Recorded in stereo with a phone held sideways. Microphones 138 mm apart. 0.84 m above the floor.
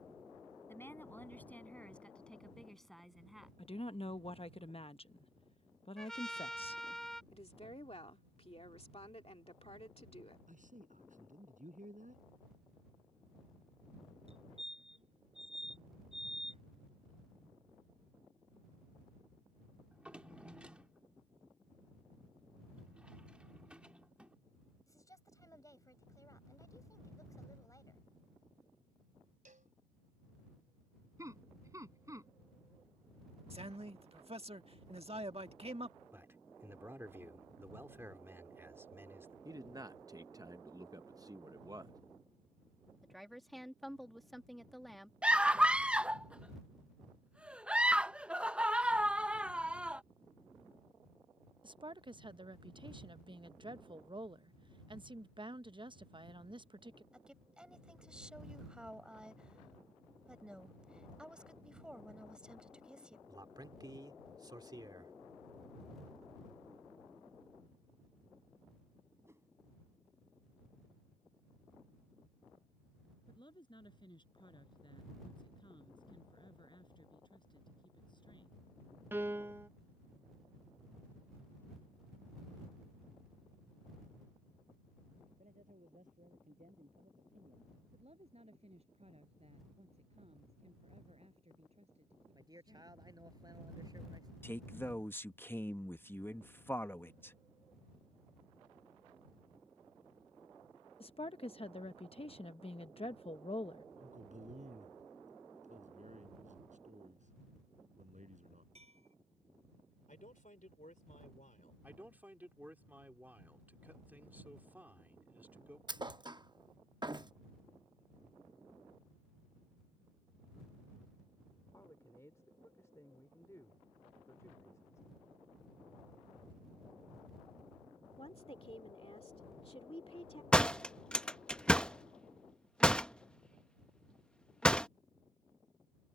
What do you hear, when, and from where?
0.7 s a woman speaking: 15° left (ahead or behind); by 3.5 s centre (ahead or behind)
3.6 s a woman speaking: 45° left (ahead or behind)
6.0 s a trumpet: 5° left (ahead or behind)
7.3 s a woman speaking: 45° left (ahead or behind)
10.5 s a man speaking: 70° right (ahead or behind)
14.3 s a fire alarm: 50° right (ahead or behind)
19.9 s a drawer: 10° right (ahead or behind)
24.9 s a woman speaking: 25° left (ahead or behind)
29.4 s a cowbell: 70° right (ahead or behind)
31.2 s laughter: 25° right (ahead or behind)
33.5 s a man speaking: 45° right (ahead or behind)
36.1 s a man speaking: 15° right (ahead or behind)
39.5 s a man speaking: 25° right (ahead or behind)
43.0 s a woman speaking: centre (ahead or behind)
45.2 s a scream: 10° right (ahead or behind)
51.6 s a woman speaking: 35° right (ahead or behind)
57.1 s a woman speaking: 5° right (ahead or behind)
63.3 s a man speaking: 30° right (ahead or behind)
69.3 s a whoosh: 20° right (ahead or behind)
73.3 s a woman speaking: 35° left (ahead or behind)
79.1 s a piano: 15° right (ahead or behind)
85.4 s a man speaking: 70° right (ahead or behind)
87.9 s a woman speaking: 50° right (ahead or behind)
92.3 s a man speaking: 30° right (ahead or behind)
94.4 s a man speaking: 15° left (ahead or behind)
101.0 s a woman speaking: 45° left (ahead or behind)
104.0 s a man speaking: 60° right (ahead or behind)
108.8 s a bell: 50° right (ahead or behind)
110.1 s a man speaking: 70° left (ahead or behind)
111.8 s a man speaking: 15° right (ahead or behind)
115.9 s a thud: 35° right (ahead or behind)
121.7 s a man speaking: 20° left (ahead or behind)
128.2 s a woman speaking: 45° left (ahead or behind)
130.5 s a door slam: 5° left (ahead or behind)